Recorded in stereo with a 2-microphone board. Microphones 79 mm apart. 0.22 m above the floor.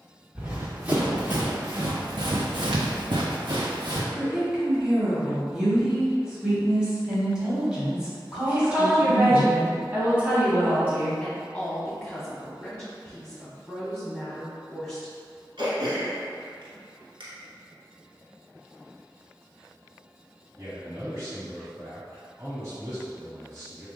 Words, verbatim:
Her incomparable beauty, sweetness, and intelligence caused her to Reggie. I will tell you what I'll do, and all because of a wretched piece of rose madder horse. Yet another singular fact, almost mystical in its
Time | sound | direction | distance
0.3 | running footsteps | 15° right (ahead or behind) | 1.4 m
4.1 | a woman speaking | 10° right (ahead or behind) | 1.2 m
8.4 | a woman speaking | 20° right (ahead or behind) | 1.4 m
11.2 | a woman speaking | 10° left (ahead or behind) | 1.3 m
15.6 | throat clearing | 70° right (ahead or behind) | 1.2 m
20.6 | a man speaking | 40° right (ahead or behind) | 1.6 m